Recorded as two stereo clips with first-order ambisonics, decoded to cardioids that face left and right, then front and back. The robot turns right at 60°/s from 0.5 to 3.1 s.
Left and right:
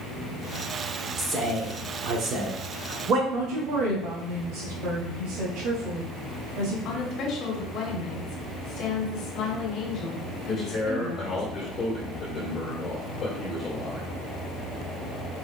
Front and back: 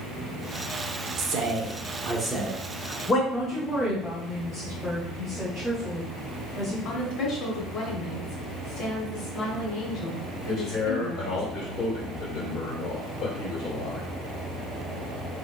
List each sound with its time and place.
1.2 s a man speaking: 170° right, 1.0 m; by 3.2 s 55° right, 1.0 m
3.3 s a woman speaking: 80° right, 2.5 m
6.8 s a woman speaking: 50° left, 1.9 m
10.5 s a man speaking: 35° left, 1.9 m